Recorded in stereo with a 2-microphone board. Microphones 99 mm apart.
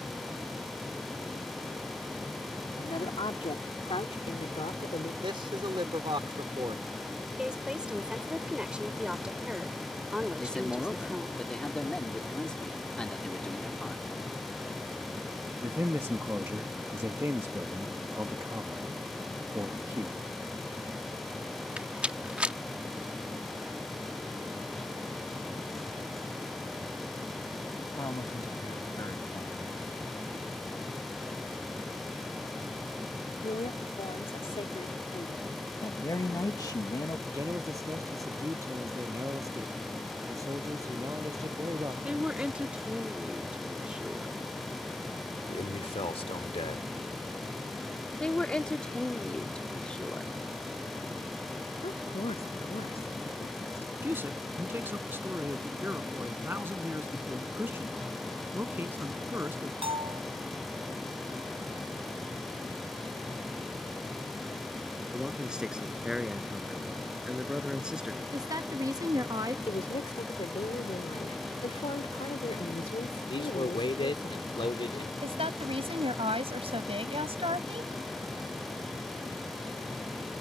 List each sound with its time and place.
2.8 s a woman speaking: 70° left (ahead or behind)
5.2 s a man speaking: 55° right (ahead or behind)
7.4 s a woman speaking: 10° right (ahead or behind)
10.4 s a man speaking: 10° left (ahead or behind)
15.6 s a man speaking: 25° right (ahead or behind)
21.8 s a rattle: 10° right (ahead or behind)
27.8 s a man speaking: 35° left (ahead or behind)
33.4 s a woman speaking: 75° left (ahead or behind)
35.8 s a man speaking: 40° left (ahead or behind)
37.3 s a man speaking: 35° right (ahead or behind)
42.0 s a woman speaking: 10° right (ahead or behind)
45.5 s a man speaking: 75° left (ahead or behind)
48.2 s a woman speaking: 10° left (ahead or behind)
51.8 s a woman speaking: 75° left (ahead or behind)
54.0 s a man speaking: 20° right (ahead or behind)
59.8 s a bell: 65° right (ahead or behind)
65.1 s a man speaking: 10° right (ahead or behind)
68.3 s a woman speaking: 40° right (ahead or behind)
69.7 s a woman speaking: 80° left
73.3 s a man speaking: 60° left (ahead or behind)
75.2 s a woman speaking: 70° right (ahead or behind)